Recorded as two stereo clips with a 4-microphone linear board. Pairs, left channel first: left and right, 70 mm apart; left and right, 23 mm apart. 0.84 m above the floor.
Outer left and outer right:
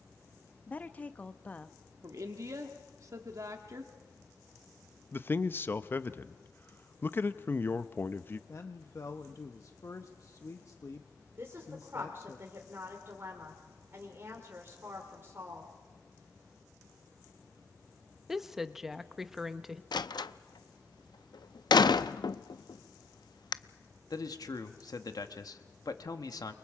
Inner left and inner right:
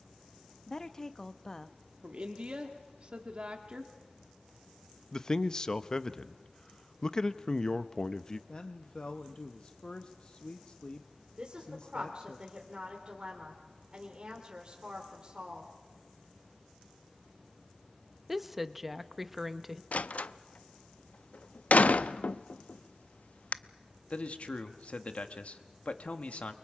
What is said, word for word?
Better take Old Buff. From India, said the doctor. The thing is self-evident. Look at it from your point of view. Ben fell into his first sweet sleep. This is the crux of the hypnotic dilemma, and the answer is far from solved. This, said Jack, referring to... That is true, said the Duchess. But tell me, son,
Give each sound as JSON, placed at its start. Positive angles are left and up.
{"t": 0.7, "sound": "a woman speaking", "side_deg": 20, "distance_m": 0.9}
{"t": 2.0, "sound": "a woman speaking", "side_deg": -50, "distance_m": 1.4}
{"t": 5.1, "sound": "a man speaking", "side_deg": 30, "distance_m": 0.7}
{"t": 8.5, "sound": "a man speaking", "side_deg": 45, "distance_m": 0.9}
{"t": 11.4, "sound": "a woman speaking", "side_deg": -30, "distance_m": 3.0}
{"t": 18.3, "sound": "a woman speaking", "side_deg": -5, "distance_m": 0.9}
{"t": 19.9, "sound": "a door slam", "side_deg": 80, "distance_m": 0.5}
{"t": 24.1, "sound": "a man speaking", "side_deg": 65, "distance_m": 1.2}